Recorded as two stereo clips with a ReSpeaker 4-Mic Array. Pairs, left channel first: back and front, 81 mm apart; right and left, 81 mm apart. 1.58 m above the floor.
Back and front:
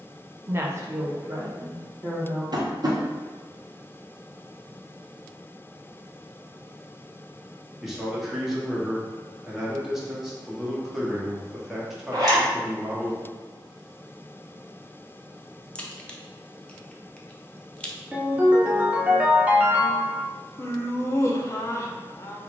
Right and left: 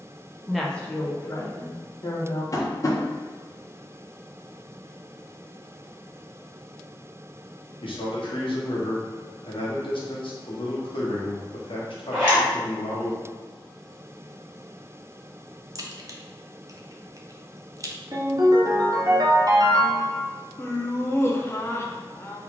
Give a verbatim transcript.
Nasty old dragon. There we go. He saw the trees and river, and at a distance a little clearing with a thatched hut between lava.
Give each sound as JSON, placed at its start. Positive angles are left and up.
{"t": 0.5, "sound": "a woman speaking", "azimuth_deg": 10, "distance_m": 0.5}
{"t": 2.5, "sound": "tapping", "azimuth_deg": -40, "distance_m": 0.8}
{"t": 7.8, "sound": "a man speaking", "azimuth_deg": -85, "distance_m": 1.1}
{"t": 12.1, "sound": "a zipper", "azimuth_deg": 25, "distance_m": 1.8}
{"t": 15.8, "sound": "a crack", "azimuth_deg": 110, "distance_m": 0.6}
{"t": 18.1, "sound": "a ringtone", "azimuth_deg": 70, "distance_m": 0.8}
{"t": 20.6, "sound": "laughter", "azimuth_deg": -140, "distance_m": 0.6}